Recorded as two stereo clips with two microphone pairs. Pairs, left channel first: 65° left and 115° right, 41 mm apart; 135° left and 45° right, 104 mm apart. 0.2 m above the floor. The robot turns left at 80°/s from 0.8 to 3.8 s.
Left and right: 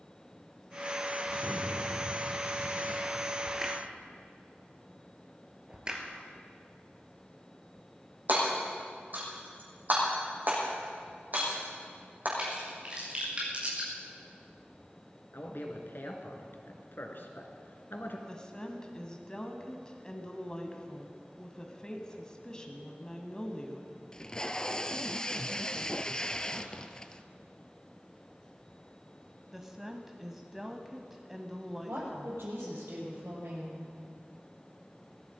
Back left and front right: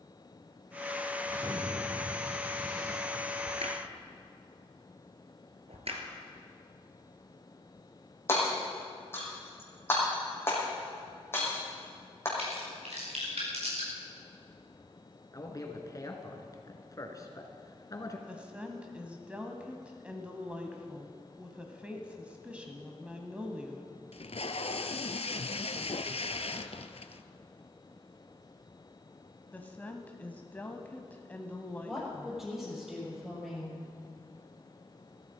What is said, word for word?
I won't be able to pay up on it at first, but I wonder. The scent is delicate and delightful, with a faint suspicion of magnolia. The scent is delicate and delightful. What would Jesus do foaming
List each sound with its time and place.
1.3 s an explosion: 25° left, 3.5 m; by 3.4 s 145° right, 3.5 m
3.5 s a crack: 25° right, 2.5 m; by 6.0 s 50° right, 2.5 m
8.3 s hammering: 155° right, 5.5 m
12.4 s a crack: 55° right, 6.5 m
15.3 s a man speaking: 85° left, 2.5 m
18.3 s a woman speaking: 15° left, 1.4 m
24.1 s tape being pulled: 140° left, 0.8 m
29.5 s a woman speaking: straight behind, 1.1 m
31.9 s a woman speaking: 130° right, 7 m